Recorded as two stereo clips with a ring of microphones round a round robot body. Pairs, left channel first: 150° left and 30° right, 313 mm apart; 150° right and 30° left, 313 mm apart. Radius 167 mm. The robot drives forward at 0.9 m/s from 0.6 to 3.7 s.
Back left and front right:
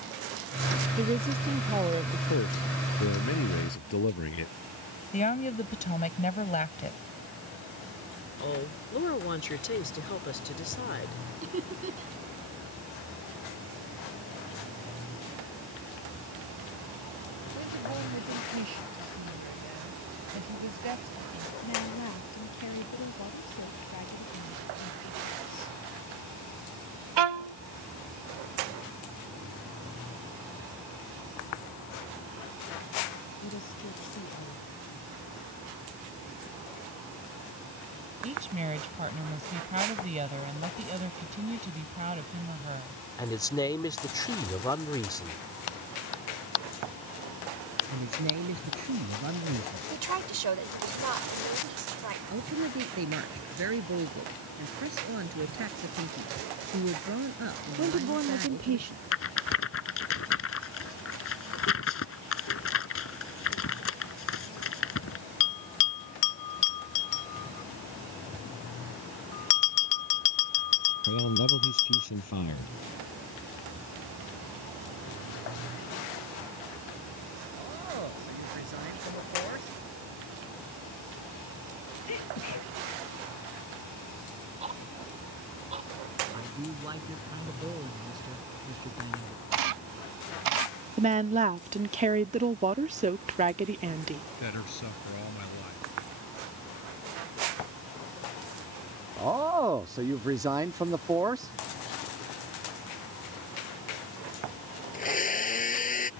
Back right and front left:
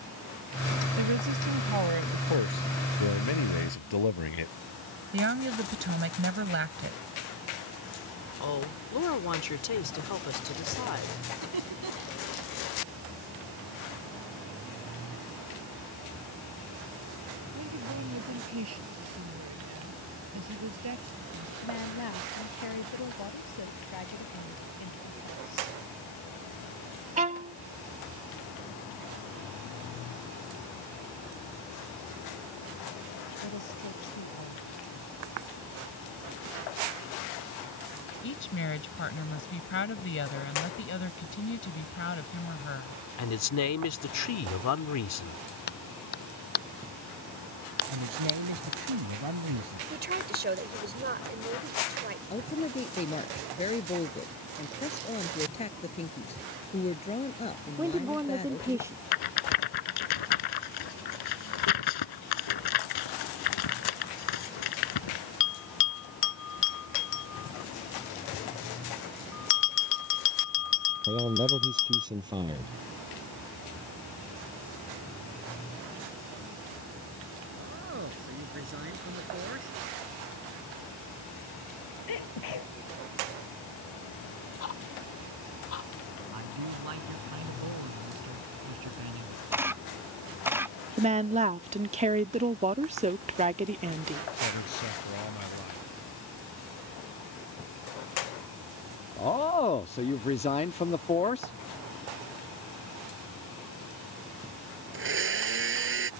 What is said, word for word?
The resisting power of the horse, there are many ways of delivering it. The Army of the Potomac never lacked it. Oh, Laura wants your taste to help us to decide. Where's it going with inflation? As he was vexed, the man laughed and carried little water silk dragging in into his house. Let us still see how it goes. Each marriage partner must be proud of the other and let the other continue to be proud of him or her. And its name is the Tree of Unreason. And its name is the Tree of Unreason. He tried to show that he was not the movie right. Open the gate they marched, very boldly, and pressed on to attack the Pinkies, who were drawn up in the Winterbourne was impatient. Crayon leveled his piece and fired. Oh, so you've resigned from the force? I do like it kind of bold, Mister Mister Benjamin. The man laughed and carried little water-soaked Raggedy Andy. Better suffer all my life. Oh, so you've resigned from the force?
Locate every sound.
1.0 s a woman speaking: 40° left; by 2.2 s 45° left
2.3 s a man speaking: 160° right; by 5.0 s 165° right
5.1 s a woman speaking: 85° left
8.4 s a woman speaking: 165° right
11.4 s laughter: 35° left
17.6 s a woman speaking: 15° right
21.6 s a woman speaking: 170° right
27.2 s a violin: 40° right
33.4 s a woman speaking: 155° right
38.2 s a woman speaking: 100° right
43.2 s a man speaking: 135° right
45.7 s a clap: 150° left
47.9 s a man speaking: 10° left
49.9 s a woman speaking: 25° right
52.3 s a woman speaking: 80° right
57.8 s a woman speaking: 50° right
59.1 s a rattle: 160° right
65.4 s a bell: 160° left
71.1 s a man speaking: 105° left
77.5 s a man speaking: 25° right
82.1 s a sneeze: 165° right
84.6 s ticking: 100° right
86.3 s a man speaking: 45° left
89.5 s a camera shutter: 55° right
91.0 s a woman speaking: straight ahead
94.4 s a man speaking: 175° right
99.2 s a man speaking: 100° right
104.9 s a blender: 85° left